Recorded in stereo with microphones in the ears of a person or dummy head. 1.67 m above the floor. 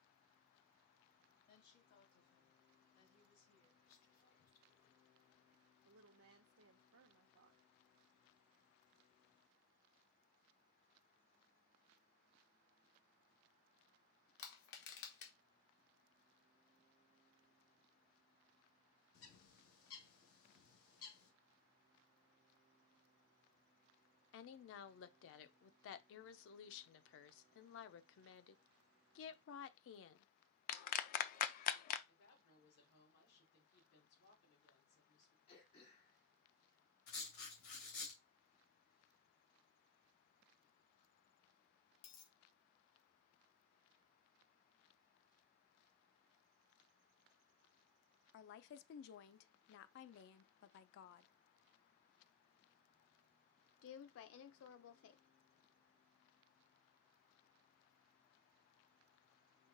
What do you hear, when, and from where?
1.5 s a woman speaking: 55° left (ahead or behind), 2.0 m; by 3.8 s 80° left, 3.5 m
3.9 s whispering: 55° left (ahead or behind), 3.5 m
5.8 s a woman speaking: 75° right (ahead or behind), 0.7 m
14.4 s crushing: 60° left (ahead or behind), 1.4 m
19.1 s a bird: 80° left, 1.6 m
24.3 s a woman speaking: 70° left (ahead or behind), 0.7 m
30.7 s a clap: 45° left (ahead or behind), 0.5 m
32.1 s a woman speaking: 65° left (ahead or behind), 3.5 m
35.5 s throat clearing: 35° left (ahead or behind), 2 m
37.1 s writing: 65° left (ahead or behind), 4 m
42.0 s a dropped coin: 60° left (ahead or behind), 2.5 m
48.3 s a woman speaking: 60° left (ahead or behind), 0.6 m
53.8 s a woman speaking: 75° left (ahead or behind), 0.8 m